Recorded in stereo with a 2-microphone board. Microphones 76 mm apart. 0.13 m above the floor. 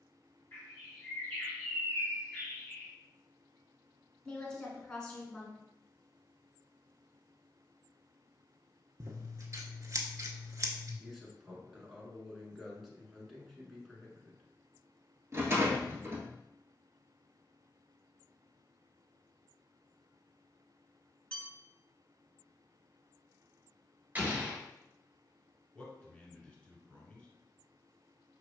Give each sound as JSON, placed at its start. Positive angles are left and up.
{"t": 0.5, "sound": "a bird", "side_deg": 25, "distance_m": 2.0}
{"t": 4.2, "sound": "a woman speaking", "side_deg": 15, "distance_m": 1.1}
{"t": 9.0, "sound": "scissors", "side_deg": -45, "distance_m": 0.6}
{"t": 11.0, "sound": "a man speaking", "side_deg": 0, "distance_m": 1.2}
{"t": 15.3, "sound": "a rattle", "side_deg": -35, "distance_m": 1.1}
{"t": 21.3, "sound": "a bell", "side_deg": 15, "distance_m": 1.0}
{"t": 24.1, "sound": "an explosion", "side_deg": -20, "distance_m": 1.2}
{"t": 25.8, "sound": "a man speaking", "side_deg": 15, "distance_m": 1.2}